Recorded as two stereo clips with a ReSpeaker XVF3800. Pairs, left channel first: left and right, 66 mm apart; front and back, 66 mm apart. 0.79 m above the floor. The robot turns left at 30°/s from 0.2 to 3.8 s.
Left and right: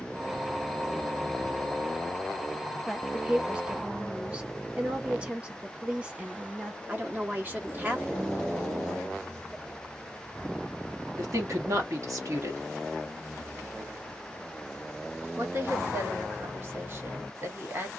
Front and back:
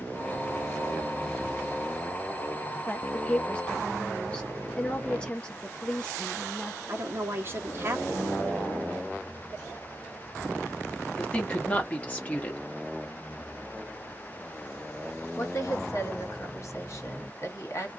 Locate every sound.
2.9 s a woman speaking: 20° right, 0.8 m; by 6.8 s 50° right, 0.8 m
6.9 s a woman speaking: 140° right, 1.0 m
11.2 s a woman speaking: 65° right, 1.2 m
15.4 s a woman speaking: 40° right, 1.6 m